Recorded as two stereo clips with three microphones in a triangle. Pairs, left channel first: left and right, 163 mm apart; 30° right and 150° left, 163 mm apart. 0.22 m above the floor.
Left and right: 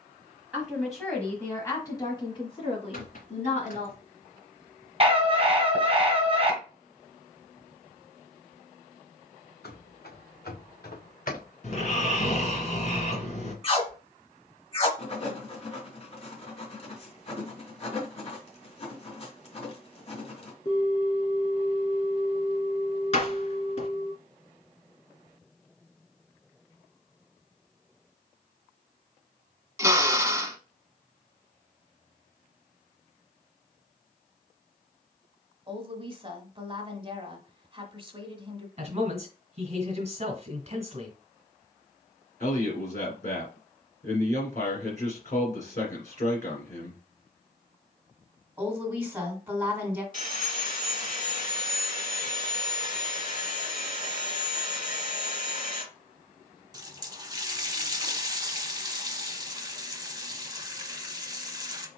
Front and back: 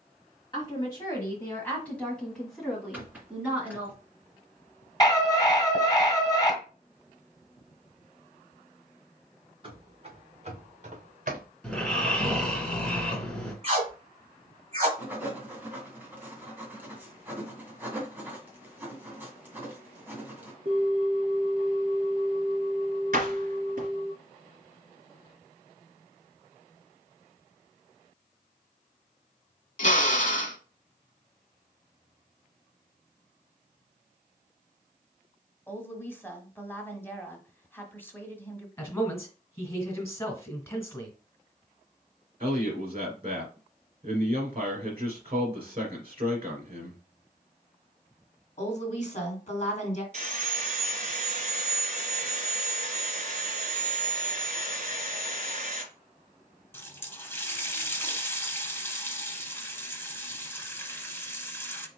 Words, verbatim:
After maturity, they are apt to darken considerably, though not in all. Old Louisa, the lavandera, had persuaded him to... At moments, he hated himself intensely. Elliot was at bat, and the umpire had just called the second strike on him. Old Louisa, the lavandera...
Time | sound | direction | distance
0.5 | a woman speaking | 20° right | 1.6 m
2.9 | a squeak | 70° left | 2.0 m
5.0 | a scream | 80° right | 1.9 m
9.6 | running footsteps | 95° left | 2 m
11.6 | snoring | 55° left | 2 m
13.6 | tape being pulled | 120° left | 2 m
15.0 | writing | 80° left | 1.9 m
20.6 | a bell | 135° left | 1.8 m
23.1 | a door slam | 125° left | 2.5 m
29.8 | a drill | 25° right | 0.7 m
35.7 | a woman speaking | 95° right | 1.3 m
38.8 | a man speaking | 95° right | 1.8 m
42.4 | a man speaking | 110° left | 1.9 m
48.6 | a woman speaking | 15° right | 2.5 m
50.1 | sawing | 115° left | 3 m
56.7 | a running tap | 80° right | 0.7 m